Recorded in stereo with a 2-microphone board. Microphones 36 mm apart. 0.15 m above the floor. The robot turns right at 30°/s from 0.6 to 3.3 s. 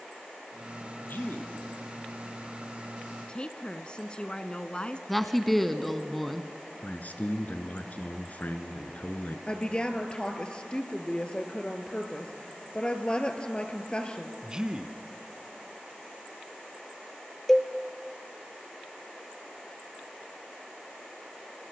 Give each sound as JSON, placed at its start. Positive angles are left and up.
{"t": 1.0, "sound": "a man speaking", "side_deg": 65, "distance_m": 3.5}
{"t": 3.3, "sound": "a woman speaking", "side_deg": 30, "distance_m": 1.3}
{"t": 5.1, "sound": "a woman speaking", "side_deg": 5, "distance_m": 1.0}
{"t": 6.8, "sound": "a man speaking", "side_deg": 50, "distance_m": 2.0}
{"t": 9.5, "sound": "a woman speaking", "side_deg": 25, "distance_m": 2.5}
{"t": 14.4, "sound": "a man speaking", "side_deg": -20, "distance_m": 1.3}
{"t": 17.5, "sound": "a cowbell", "side_deg": 10, "distance_m": 1.3}